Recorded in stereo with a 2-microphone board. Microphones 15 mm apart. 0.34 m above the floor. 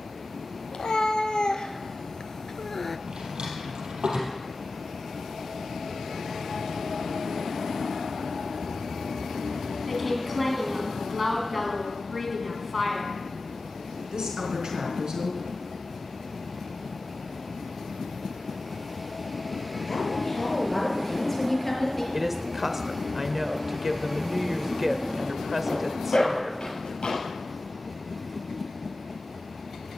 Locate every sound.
0.7 s a cat meowing: 80° left, 1.8 m; by 3.0 s 5° left (ahead or behind), 0.8 m
3.1 s a drawer: 75° right (ahead or behind), 4 m
9.9 s a woman speaking: 5° right (ahead or behind), 3.5 m
14.1 s a woman speaking: 55° right (ahead or behind), 4.5 m
19.9 s a woman speaking: 10° left (ahead or behind), 5.5 m
22.1 s a woman speaking: 15° right (ahead or behind), 1.1 m
25.7 s a zipper: 80° left, 6.5 m